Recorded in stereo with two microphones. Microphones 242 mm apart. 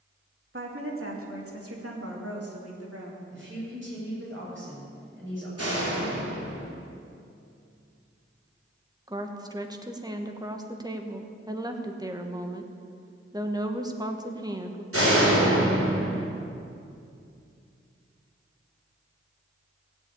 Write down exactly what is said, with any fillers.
Five minutes afterwards, Mister Dunbar rose to leave the room. The feud continued with Oxen, and these Garth stretched his hand across the table and left it there a moment, though no responsive hand replied.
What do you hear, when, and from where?
0.5 s a woman speaking: 55° right (ahead or behind), 2.5 m; by 3.2 s 85° right, 3 m
3.3 s a woman speaking: 55° right (ahead or behind), 6.5 m
5.6 s a door slam: 80° right, 3 m
9.1 s a woman speaking: 15° right (ahead or behind), 1.2 m
14.9 s a door slam: 65° right (ahead or behind), 4 m